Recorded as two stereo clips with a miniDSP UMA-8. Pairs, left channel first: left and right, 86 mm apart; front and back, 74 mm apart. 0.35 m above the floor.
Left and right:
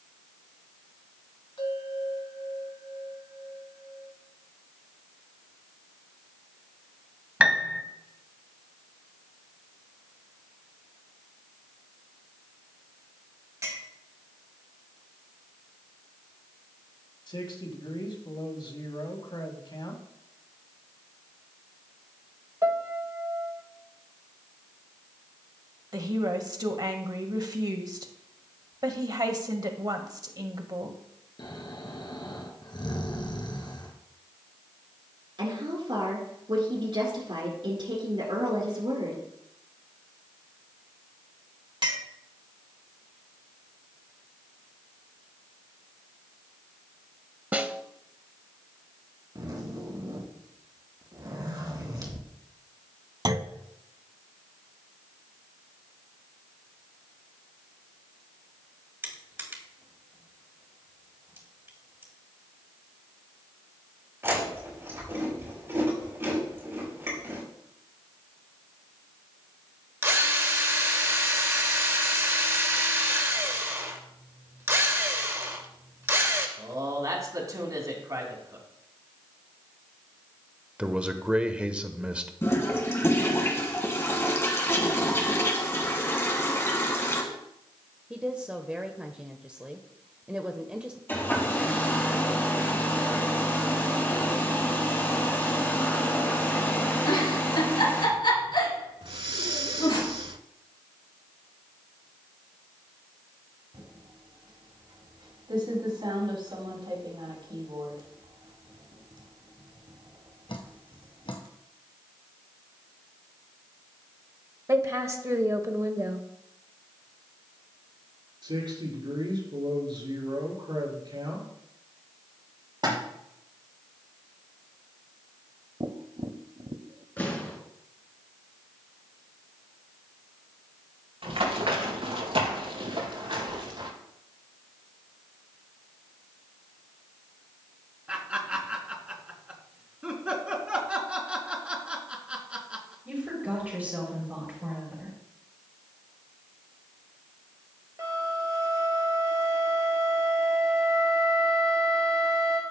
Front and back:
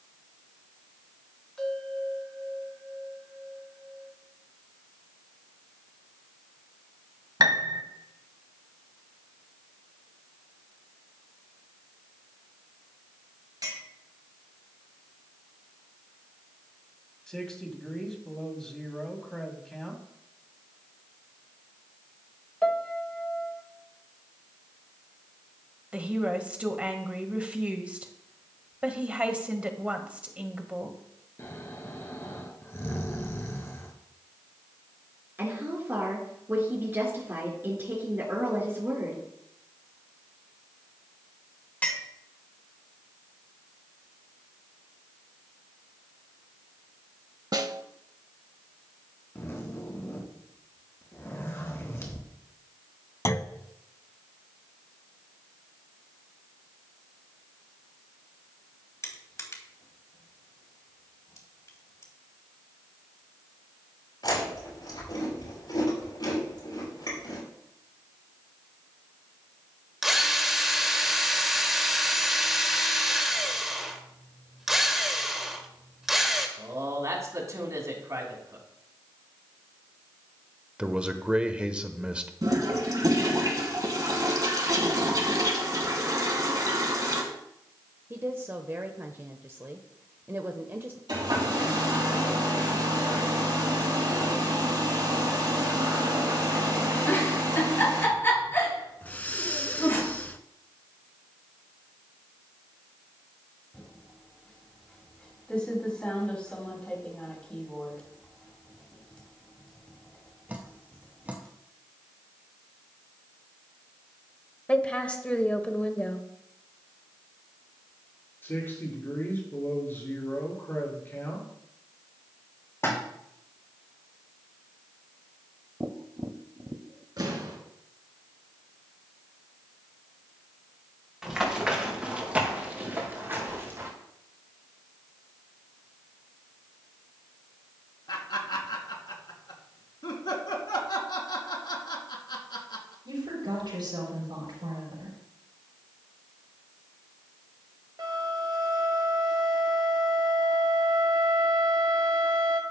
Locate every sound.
1.6 s a bell: 80° left, 3 m
7.4 s a piano: 165° right, 1.2 m
13.6 s a clink: 145° right, 4.5 m
17.3 s a man speaking: 80° left, 2.5 m
22.6 s a piano: 70° right, 1.5 m
25.9 s a woman speaking: 110° right, 1.5 m
31.4 s snoring: 55° left, 1.9 m
35.4 s a woman speaking: 120° right, 4 m
41.8 s a clink: 70° right, 1.9 m
47.5 s a snare drum: 165° right, 0.7 m
49.4 s a zipper: 55° right, 3 m
53.2 s a clunk: 55° right, 0.7 m
59.0 s crushing: 35° right, 2.5 m
64.2 s chewing: 30° right, 6.5 m
70.0 s a drill: 100° right, 1.6 m
76.6 s a man speaking: 135° right, 3 m
80.8 s a man speaking: 140° right, 0.9 m
82.4 s a toilet flushing: 150° left, 2.5 m
88.1 s a woman speaking: 160° right, 1.0 m
91.1 s a hair dryer: 155° left, 4 m
97.1 s a giggle: 60° left, 4.5 m
99.0 s breathing: 70° right, 0.7 m
103.7 s typing on a keyboard: 75° right, 3 m
110.5 s dripping: 110° left, 1.5 m
114.7 s a woman speaking: 65° right, 1.4 m
118.4 s a man speaking: 60° right, 5 m
122.8 s a splash: 55° right, 6.5 m
125.8 s tapping: 120° right, 0.7 m
127.2 s an explosion: 155° left, 3 m
131.2 s running footsteps: 95° right, 5.5 m; by 133.9 s 125° right, 5.5 m
138.1 s laughter: 15° right, 3.5 m
143.1 s a woman speaking: 165° right, 6 m
148.0 s a flute: 145° right, 2 m